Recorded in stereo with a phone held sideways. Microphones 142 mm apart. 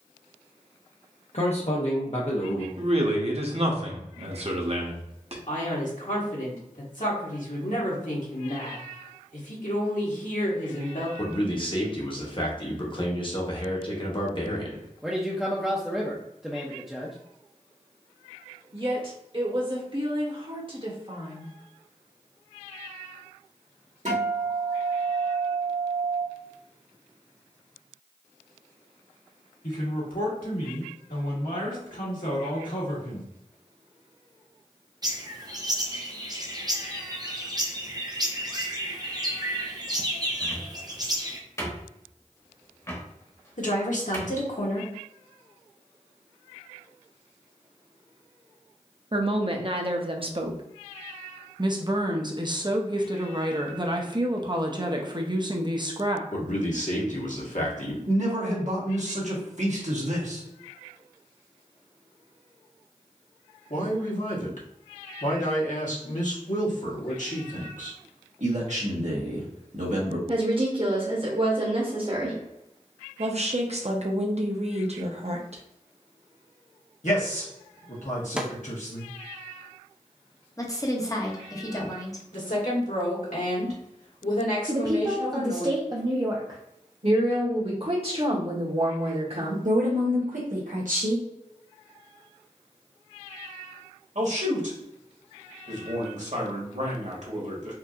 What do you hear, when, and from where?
1.3 s a man speaking: 50° left (ahead or behind), 0.7 m
2.8 s a man speaking: 50° right (ahead or behind), 0.9 m
5.5 s a man speaking: 65° left (ahead or behind), 1.4 m
11.2 s a man speaking: 35° left (ahead or behind), 1.1 m
15.0 s a man speaking: centre (ahead or behind), 0.6 m
18.7 s a woman speaking: 40° right (ahead or behind), 1.4 m
24.1 s a guitar: 60° right (ahead or behind), 1.6 m
29.6 s a man speaking: 80° left, 2 m
35.0 s a bird: 30° right (ahead or behind), 0.7 m
40.4 s a cupboard door: 25° left (ahead or behind), 1.0 m
43.6 s a woman speaking: 65° left (ahead or behind), 1.1 m
49.1 s a woman speaking: 40° right (ahead or behind), 0.6 m
51.6 s a woman speaking: 35° right (ahead or behind), 0.7 m
56.3 s a man speaking: 65° left (ahead or behind), 1.4 m
58.1 s a man speaking: 60° right (ahead or behind), 1.4 m
63.7 s a man speaking: 65° left (ahead or behind), 1.3 m
68.4 s a man speaking: 60° right (ahead or behind), 1.4 m
70.3 s a woman speaking: 40° right (ahead or behind), 0.9 m
73.2 s a woman speaking: 50° right (ahead or behind), 0.8 m
77.0 s a man speaking: 65° left (ahead or behind), 1.1 m
78.4 s a snare drum: 5° right (ahead or behind), 0.6 m
80.6 s a woman speaking: 25° left (ahead or behind), 0.9 m
82.3 s a woman speaking: 80° left, 2 m
84.7 s a woman speaking: 30° right (ahead or behind), 0.5 m
87.0 s a woman speaking: 45° right (ahead or behind), 1.5 m
89.7 s a woman speaking: 75° right (ahead or behind), 1.0 m
94.2 s a man speaking: 60° right (ahead or behind), 1.4 m